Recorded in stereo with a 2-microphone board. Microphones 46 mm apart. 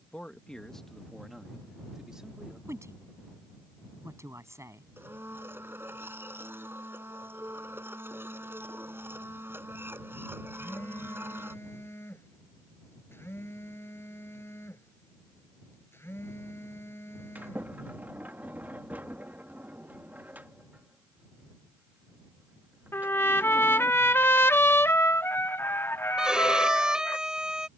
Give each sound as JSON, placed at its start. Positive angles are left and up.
{"t": 0.1, "sound": "a man speaking", "side_deg": 25}
{"t": 2.7, "sound": "a woman speaking", "side_deg": -80}
{"t": 5.0, "sound": "a blender", "side_deg": -50}
{"t": 10.6, "sound": "a phone buzzing", "side_deg": 60}
{"t": 17.4, "sound": "a sliding door", "side_deg": -40}
{"t": 22.9, "sound": "a trumpet", "side_deg": 55}
{"t": 26.2, "sound": "a violin", "side_deg": -15}